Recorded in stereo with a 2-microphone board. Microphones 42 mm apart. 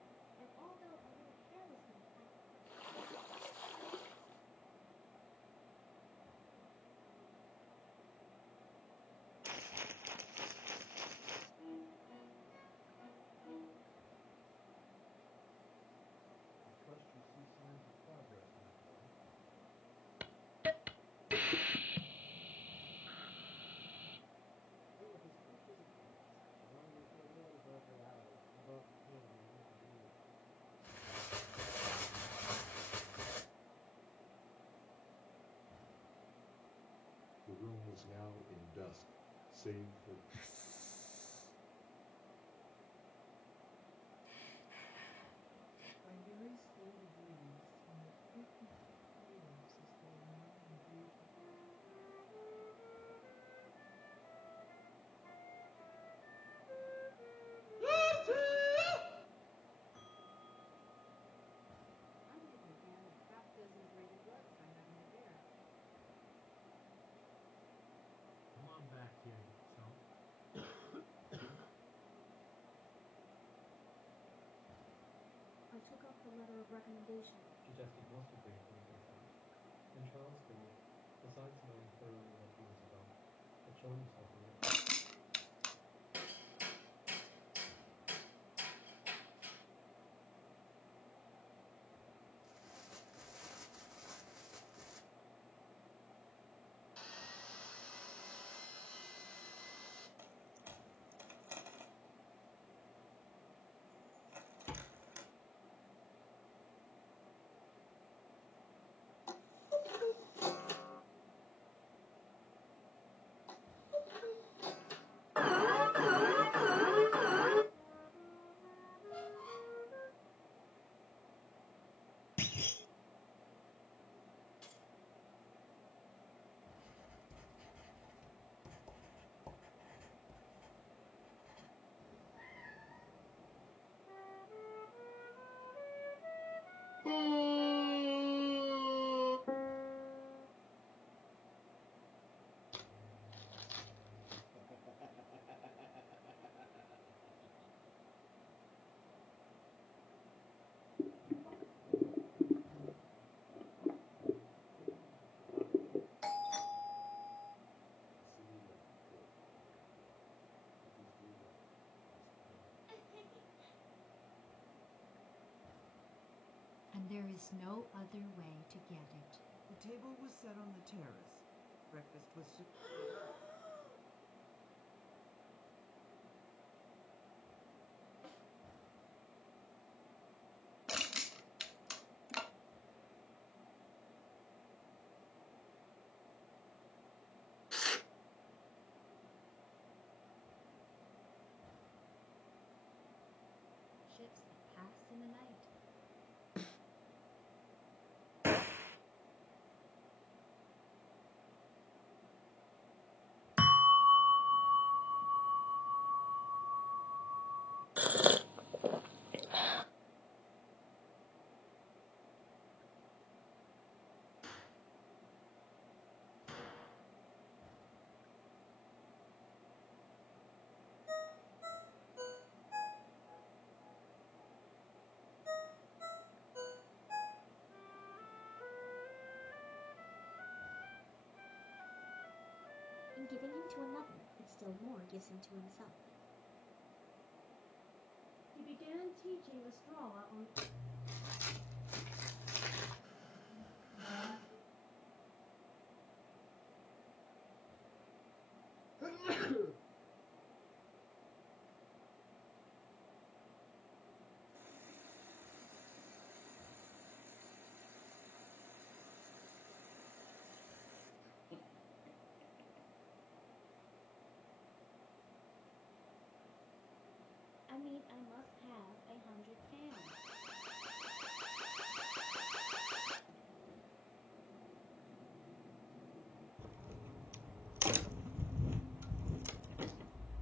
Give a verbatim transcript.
The room was now in dusk, save for... By very slow degrees, almost fifty relapses going on and breathing. I'm taking a can of half dozen braided rugs I have in the bear. Come on back here, son. I took up the letter of recommendation. Suggested most of Grayson had been found. And Charles figured, besides knowing thoroughly what he was about, that showing himself a risk. And there is no other way to get it. The table was set on the terrace. Breakfast was secure. Ships that pass in the night. In giving him to another, it still more gives him to himself. He began teaching Estrella on... I mean, I must have a hundred pounds.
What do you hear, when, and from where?
0.4 s a woman speaking: 25° left (ahead or behind), 3 m; by 2.6 s 10° left (ahead or behind), 4.5 m
2.7 s a splash: 45° left (ahead or behind), 0.8 m
9.4 s a rattle: 80° right, 0.5 m
11.6 s a violin: 35° left (ahead or behind), 3.5 m
16.7 s a man speaking: 60° left (ahead or behind), 3 m
20.2 s a hiss: 40° right (ahead or behind), 0.7 m
25.0 s a man speaking: 60° left (ahead or behind), 2.5 m
30.8 s tearing paper: 45° left (ahead or behind), 3.5 m
37.5 s a man speaking: 15° left (ahead or behind), 3 m
40.3 s a hiss: 25° left (ahead or behind), 1.3 m
44.3 s breathing: 55° left (ahead or behind), 2.5 m
46.0 s a woman speaking: 15° left (ahead or behind), 3 m
51.4 s a flute: 50° left (ahead or behind), 1.9 m
57.8 s a scream: centre (ahead or behind), 1.1 m
60.0 s a bell: 5° left (ahead or behind), 2 m
62.3 s a woman speaking: 45° right (ahead or behind), 3 m
68.5 s a man speaking: 70° left (ahead or behind), 4.5 m
70.5 s a cough: 35° right (ahead or behind), 1.7 m
75.7 s a woman speaking: 55° left (ahead or behind), 1.7 m
77.6 s a man speaking: 35° right (ahead or behind), 3 m
84.6 s crushing: 20° left (ahead or behind), 0.8 m
86.1 s hammering: 40° right (ahead or behind), 2.5 m
92.4 s tearing paper: 10° right (ahead or behind), 3 m
97.0 s sawing: 25° left (ahead or behind), 1.7 m
100.2 s a dropped coin: 65° right (ahead or behind), 0.8 m
104.7 s tapping: 70° left (ahead or behind), 4 m
109.3 s a chime: 70° left (ahead or behind), 0.8 m
113.5 s a chime: 45° left (ahead or behind), 1.8 m
115.4 s an alarm: 30° right (ahead or behind), 1.1 m
117.7 s a flute: 30° left (ahead or behind), 1.4 m
119.1 s a squeak: 30° left (ahead or behind), 1.7 m
122.4 s a clunk: 65° left (ahead or behind), 0.6 m
124.6 s keys jangling: 20° left (ahead or behind), 4 m
126.8 s writing: 20° right (ahead or behind), 3 m
132.0 s a cat meowing: 15° left (ahead or behind), 1.5 m
134.1 s a flute: 55° left (ahead or behind), 3 m
137.0 s a scream: 40° left (ahead or behind), 2.5 m
139.5 s a piano: 65° left (ahead or behind), 0.8 m
142.7 s crumpling: 45° left (ahead or behind), 1.0 m
144.5 s laughter: 15° right (ahead or behind), 3 m
151.0 s boiling: 15° left (ahead or behind), 0.7 m
156.2 s a doorbell: 10° left (ahead or behind), 2.5 m
158.2 s a man speaking: 70° left (ahead or behind), 4 m
162.9 s a giggle: 10° right (ahead or behind), 2 m
166.9 s a woman speaking: 20° left (ahead or behind), 1.1 m
169.7 s a woman speaking: 20° right (ahead or behind), 1.2 m
172.7 s breathing: 30° left (ahead or behind), 1.8 m
178.2 s a snare drum: 10° right (ahead or behind), 2 m
180.9 s crushing: 5° right (ahead or behind), 1.7 m
187.7 s tearing paper: 15° left (ahead or behind), 1.2 m
194.1 s a woman speaking: 30° right (ahead or behind), 1.7 m
196.6 s a snare drum: 25° left (ahead or behind), 0.7 m
198.4 s a gunshot: 70° right (ahead or behind), 0.7 m
203.6 s a bell: 40° right (ahead or behind), 0.6 m
208.0 s a gasp: 40° right (ahead or behind), 0.6 m
214.4 s a gunshot: 15° left (ahead or behind), 1.8 m
221.1 s a ringtone: 70° right (ahead or behind), 1.6 m
227.7 s a flute: 20° right (ahead or behind), 0.9 m
233.2 s a woman speaking: 10° right (ahead or behind), 1.5 m
238.6 s a woman speaking: 20° left (ahead or behind), 2.5 m
240.6 s crumpling: 55° left (ahead or behind), 2.5 m
243.0 s a squeak: 10° left (ahead or behind), 3.5 m
249.0 s a sneeze: 20° left (ahead or behind), 1.3 m
254.5 s a running tap: 60° right (ahead or behind), 1.8 m
261.2 s laughter: 50° left (ahead or behind), 3.5 m
267.7 s a woman speaking: 5° right (ahead or behind), 3 m
269.9 s an alarm: 15° left (ahead or behind), 1.0 m
273.3 s a sliding door: 20° left (ahead or behind), 3.5 m
276.6 s a crack: 65° right (ahead or behind), 0.7 m